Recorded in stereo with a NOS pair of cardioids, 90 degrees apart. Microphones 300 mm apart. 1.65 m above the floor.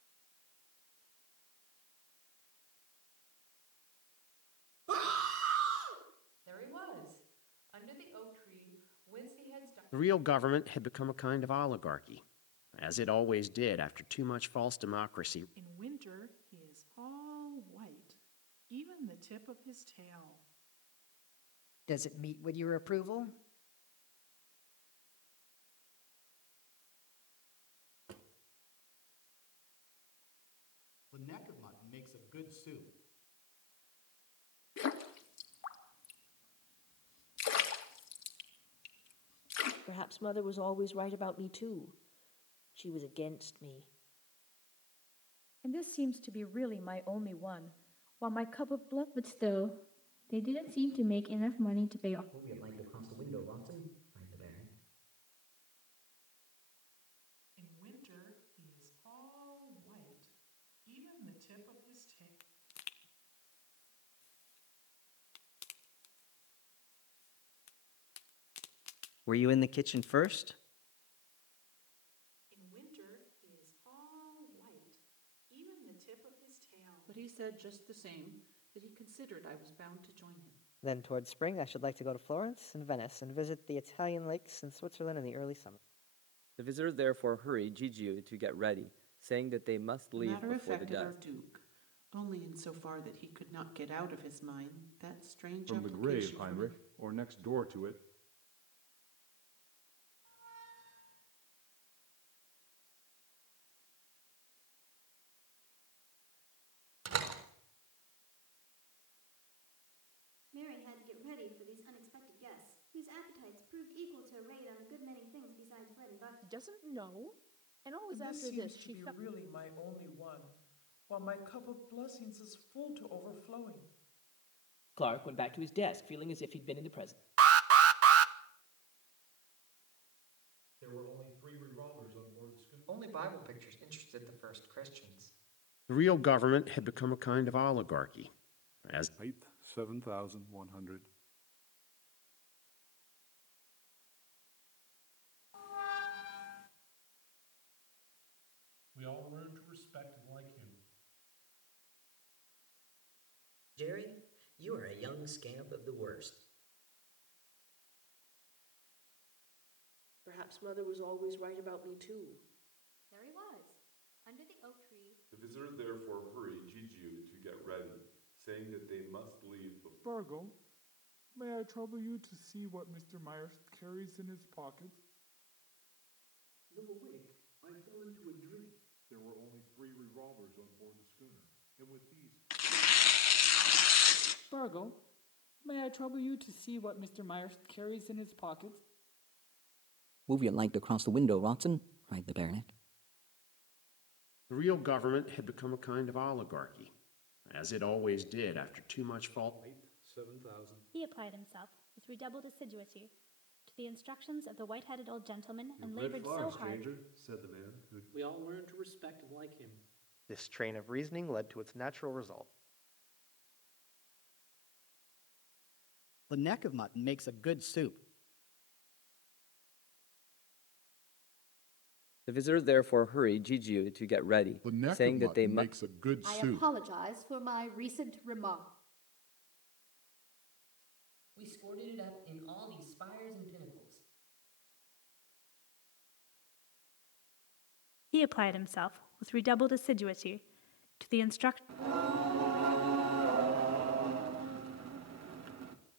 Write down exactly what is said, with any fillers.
There he was, under the oak tree, whence he had started. The real government had become a kind of oligarchy, as it always did after too much false democracy. In winter, he is all white, even the tip of his tail. Does it meet with your approval? The neck of mutton makes a good soup. Perhaps Mother was always right about me, too. She was against me. And this seems to be really my only one, while my cup of blood... But still, they didn't seem to make enough money to pay off. Oh, you might look across the window, Watson, cried the Baron. In winter, he is all white, even the tip of his tail. Were you in the kitchen first? In winter, he is all white, even the tip of his tail. But he said just the same that he considered I was bound to join him. Then towards spring, I should like to go to Florence and Venice and visit the Italian lakes and Switzerland in the early summer. The visitors therefore hurried Gigio to get ready, saying that they must leave before the dusk. The matter affected our Duke, only insofar that he could not get out of his mind that strange from the grave, Heinrich, or next door to it. Mary had to get ready for these unexpected guests, whose appetites proved equal to a raid on a good many things besides bread and butter. Doesn't know, and always and after this, she felt really my only one, while my cup of blessings is full to overflowing. Clark went back to his desk, feeling as if he'd been in the present. There were only three revolvers on board the schooner. Only Bible pictures interested the first Christians. The real government had become a kind of oligarchy, as height seven thousand one hundred. We all learned to respect and like him. Jerry, you are a young scamp of the worst. Perhaps Mother was always right about me, too. There he was, under the oak tree. The visitor therefore hurried Gigio to get ready, saying that they must leave before... Fargo, may I trouble you to see what Mister Myers carries in his pocket? No awake, I fell into a dream. There were only three revolvers on board the schooner, and with these... Fargo, may I trouble you to see what Mister Myers carries in his pocket? Move your light across the window, Watson, cried the Baronet. The real government had become a kind of oligarchy, as it always did after too much fault. Seven thousand. He applied himself with redoubled assiduity to the instructions of the white-headed old gentleman and labored so hard. Stranger, said the man. Who... We all learned to respect and like him. This train of reasoning led to its natural result. The neck of mutton makes a good soup. The visitor therefore hurried Gigio to get ready, the neck saying of that they must... makes a good soup. I apologize for my recent remark. We sported it up in all these spires and pinnacles. He applied himself with redoubled assiduity to the instruction.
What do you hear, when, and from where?
4.9 s a scream: 65° right, 8 m
6.5 s a woman speaking: 65° right, 8 m
9.9 s a man speaking: 55° left, 0.8 m
15.6 s a woman speaking: 55° right, 3 m
21.9 s a man speaking: 65° left, 1.2 m
28.1 s a drawer: 55° right, 2.5 m
31.1 s a man speaking: 70° left, 5 m
34.8 s a splash: 60° left, 3 m
39.9 s a woman speaking: 20° left, 1.4 m
45.6 s a woman speaking: 5° left, 2.5 m
49.1 s a woman speaking: straight ahead, 2 m
52.3 s a man speaking: 55° right, 6.5 m
57.6 s a woman speaking: 55° right, 7 m
62.4 s a pop: 65° left, 1.4 m
69.3 s a man speaking: 50° left, 0.7 m
72.5 s a woman speaking: 60° right, 7 m
77.1 s a woman speaking: 55° right, 4.5 m
80.8 s a man speaking: 20° left, 0.6 m
86.6 s a man speaking: 40° right, 0.6 m
90.2 s a woman speaking: 65° right, 3.5 m
95.7 s a man speaking: 55° right, 1.3 m
100.2 s a squeak: 50° right, 5.5 m
107.0 s a door slam: 60° right, 6.5 m
110.5 s a woman speaking: 60° right, 6.5 m
116.4 s a woman speaking: 15° right, 1.7 m
118.1 s a woman speaking: 70° left, 5 m
125.0 s a man speaking: 20° left, 2 m
127.4 s an alarm: 50° right, 1.3 m
130.8 s a man speaking: 65° right, 9.5 m
132.9 s a man speaking: 65° right, 7 m
135.9 s a man speaking: 45° left, 1.0 m
139.2 s a man speaking: 5° right, 1.0 m
145.5 s a squeak: 60° left, 1.9 m
148.9 s a man speaking: 60° right, 8 m
153.8 s a man speaking: 50° right, 5.5 m
160.3 s a woman speaking: 35° right, 3.5 m
163.1 s a woman speaking: 60° right, 5.5 m
165.3 s a man speaking: 70° right, 8 m
170.0 s a man speaking: 10° right, 2.5 m
176.7 s a man speaking: 60° right, 6 m
179.1 s a man speaking: 55° right, 4.5 m
182.5 s tearing paper: 60° left, 1.7 m
184.5 s a man speaking: 15° left, 2.5 m
190.3 s a man speaking: 20° right, 0.5 m
194.5 s a man speaking: 55° left, 2 m
199.6 s a man speaking: 40° right, 4 m
200.9 s a woman speaking: 15° right, 2 m
205.8 s a man speaking: 65° right, 4 m
208.1 s a man speaking: 45° right, 4.5 m
210.3 s a man speaking: 5° left, 1.0 m
216.3 s a man speaking: 55° left, 0.7 m
222.3 s a man speaking: 35° left, 0.5 m
224.6 s a man speaking: 50° right, 1.0 m
226.2 s a woman speaking: 25° right, 3 m
231.4 s a man speaking: 60° right, 7.5 m
238.1 s a woman speaking: 70° left, 0.8 m
241.7 s singing: 60° right, 3 m